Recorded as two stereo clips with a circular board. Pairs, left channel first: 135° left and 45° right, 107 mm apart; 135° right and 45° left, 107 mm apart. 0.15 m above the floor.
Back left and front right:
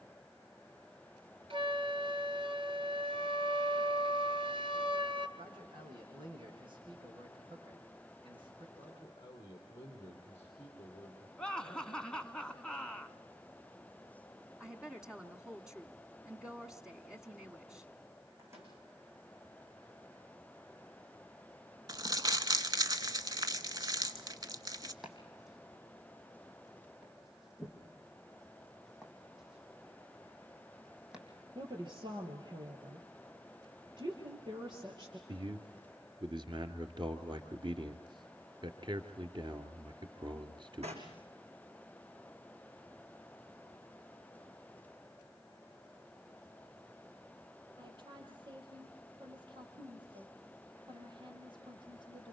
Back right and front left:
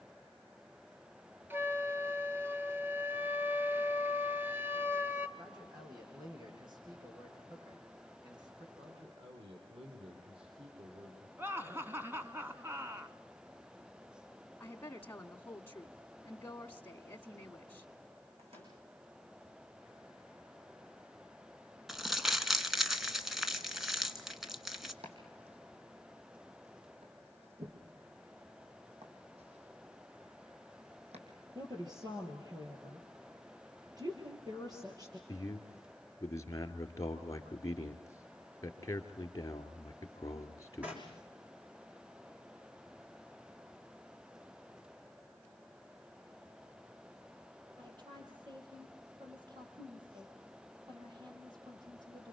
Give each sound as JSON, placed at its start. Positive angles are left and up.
{"t": 1.5, "sound": "a flute", "azimuth_deg": -25, "distance_m": 1.0}
{"t": 5.4, "sound": "a man speaking", "azimuth_deg": -5, "distance_m": 9.0}
{"t": 8.8, "sound": "a man speaking", "azimuth_deg": 80, "distance_m": 4.0}
{"t": 11.4, "sound": "laughter", "azimuth_deg": 70, "distance_m": 1.1}
{"t": 14.6, "sound": "a woman speaking", "azimuth_deg": -115, "distance_m": 1.1}
{"t": 18.4, "sound": "a microwave", "azimuth_deg": 20, "distance_m": 6.5}
{"t": 21.9, "sound": "crumpling", "azimuth_deg": -40, "distance_m": 1.1}
{"t": 25.0, "sound": "chopping", "azimuth_deg": 40, "distance_m": 3.5}
{"t": 31.6, "sound": "a woman speaking", "azimuth_deg": -5, "distance_m": 3.5}
{"t": 35.3, "sound": "a man speaking", "azimuth_deg": -80, "distance_m": 2.0}
{"t": 40.8, "sound": "knocking", "azimuth_deg": -30, "distance_m": 5.5}
{"t": 47.8, "sound": "a woman speaking", "azimuth_deg": 0, "distance_m": 4.0}